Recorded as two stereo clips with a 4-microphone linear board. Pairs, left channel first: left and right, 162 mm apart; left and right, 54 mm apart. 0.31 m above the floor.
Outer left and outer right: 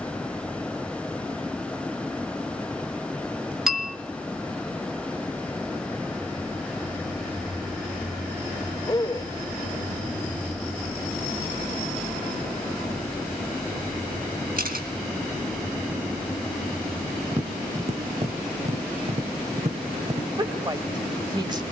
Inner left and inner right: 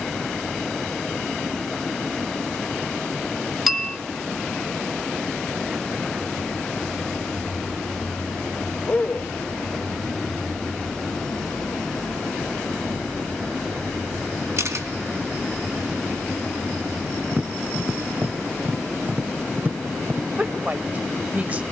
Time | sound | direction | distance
3.7 | a bell | centre (ahead or behind) | 1.6 m
8.9 | a man speaking | 25° left (ahead or behind) | 1.1 m
14.6 | a camera shutter | 65° right (ahead or behind) | 3.5 m
17.3 | tapping | 35° right (ahead or behind) | 1.2 m
20.3 | a woman speaking | 25° right (ahead or behind) | 1.5 m